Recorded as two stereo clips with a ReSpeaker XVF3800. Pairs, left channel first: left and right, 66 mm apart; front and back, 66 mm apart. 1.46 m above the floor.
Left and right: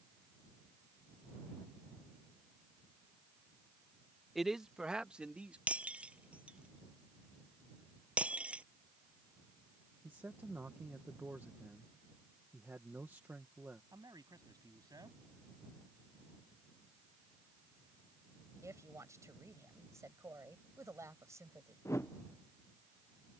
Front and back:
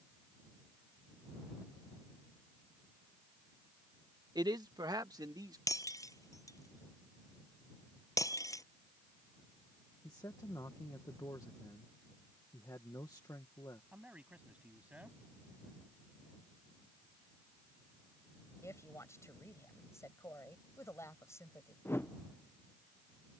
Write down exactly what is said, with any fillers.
It is perhaps in these... He set to knocking at the doors again. He had no strength left. A Merry Christmas to you, sir. If you want to read him, said Corey, with a laugh of sympathy.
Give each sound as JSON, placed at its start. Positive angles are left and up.
{"t": 4.3, "sound": "a man speaking", "azimuth_deg": 180}
{"t": 5.7, "sound": "breaking glass", "azimuth_deg": -20}
{"t": 10.0, "sound": "a man speaking", "azimuth_deg": -30}
{"t": 13.9, "sound": "a man speaking", "azimuth_deg": -110}
{"t": 18.6, "sound": "a woman speaking", "azimuth_deg": -45}
{"t": 21.9, "sound": "a whoosh", "azimuth_deg": 45}